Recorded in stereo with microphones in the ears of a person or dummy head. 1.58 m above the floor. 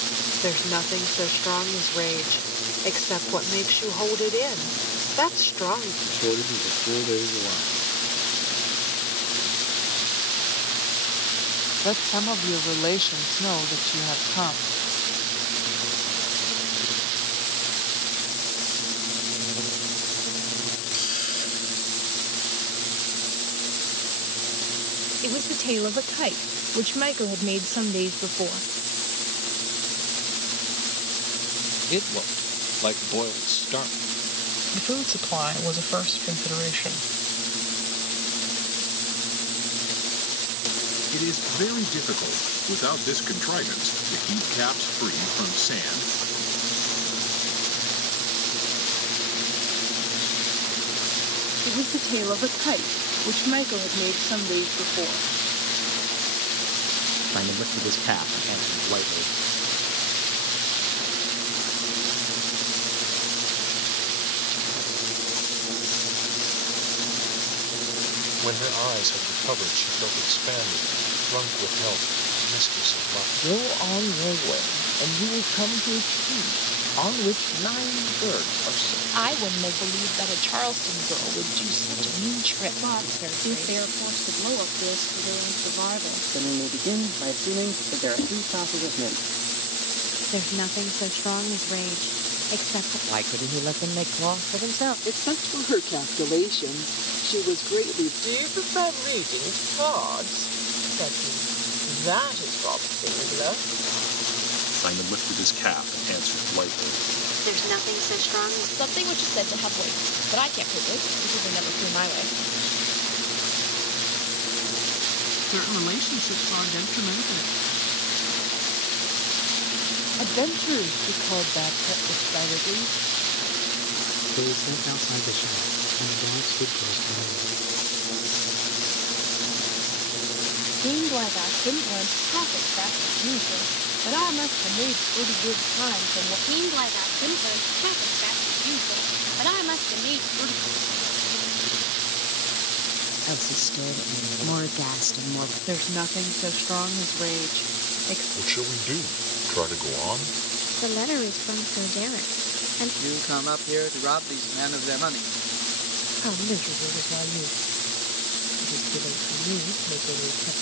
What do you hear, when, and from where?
0.4 s a woman speaking: 20° left (ahead or behind)
6.0 s a man speaking: 35° left (ahead or behind)
11.8 s a woman speaking: 30° left (ahead or behind)
20.9 s a hiss: 45° left (ahead or behind)
25.2 s a woman speaking: 40° right (ahead or behind)
31.9 s a man speaking: 40° left (ahead or behind)
34.7 s a woman speaking: 5° right (ahead or behind)
41.1 s a man speaking: 70° left (ahead or behind)
51.6 s a woman speaking: 20° right (ahead or behind)
57.3 s a man speaking: 75° right (ahead or behind)
68.4 s a man speaking: 35° right (ahead or behind)
73.3 s a man speaking: 25° left (ahead or behind)
79.1 s a woman speaking: 5° right (ahead or behind)
82.8 s a woman speaking: 55° right (ahead or behind)
86.3 s a man speaking: 25° right (ahead or behind)
88.2 s knocking: 50° left (ahead or behind)
90.3 s a woman speaking: 35° left (ahead or behind)
93.1 s a man speaking: 35° right (ahead or behind)
95.0 s a woman speaking: 30° left (ahead or behind)
98.2 s a woman speaking: 25° right (ahead or behind)
104.8 s a man speaking: 90° left
107.5 s a woman speaking: 85° right
108.8 s a woman speaking: 40° left (ahead or behind)
115.5 s a woman speaking: 60° left (ahead or behind)
120.2 s a woman speaking: 25° left (ahead or behind)
124.3 s a man speaking: 90° left
130.8 s a woman speaking: 10° left (ahead or behind)
136.5 s a woman speaking: 60° right (ahead or behind)
143.3 s a woman speaking: 70° left (ahead or behind)
145.7 s a woman speaking: 20° right (ahead or behind)
148.3 s a man speaking: centre (ahead or behind)
150.8 s a woman speaking: 50° left (ahead or behind)
153.0 s a man speaking: 70° right (ahead or behind)
156.2 s a woman speaking: 45° left (ahead or behind)